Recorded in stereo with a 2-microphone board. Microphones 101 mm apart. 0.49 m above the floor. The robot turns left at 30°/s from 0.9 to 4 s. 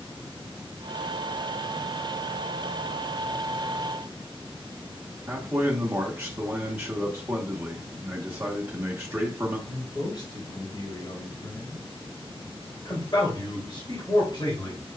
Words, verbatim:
Halfway in the march, the land showed up splendidly, and I decided to make straight for it. Confound you, speak more plainly.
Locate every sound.
5.3 s a man speaking: 20° right (ahead or behind), 1.0 m
9.7 s a man speaking: 50° left (ahead or behind), 2.5 m
12.8 s a man speaking: 50° left (ahead or behind), 2 m